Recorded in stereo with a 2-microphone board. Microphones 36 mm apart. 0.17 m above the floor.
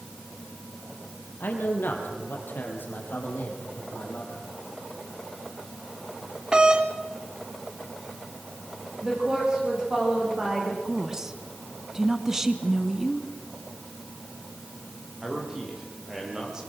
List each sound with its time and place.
1.4 s a man speaking: 70° left (ahead or behind), 4 m; by 4.5 s 60° left (ahead or behind), 6.5 m
6.5 s a doorbell: 30° right (ahead or behind), 1.7 m
9.0 s a woman speaking: 25° right (ahead or behind), 10 m
10.8 s a woman speaking: 15° right (ahead or behind), 1.4 m
15.2 s a man speaking: 20° right (ahead or behind), 6 m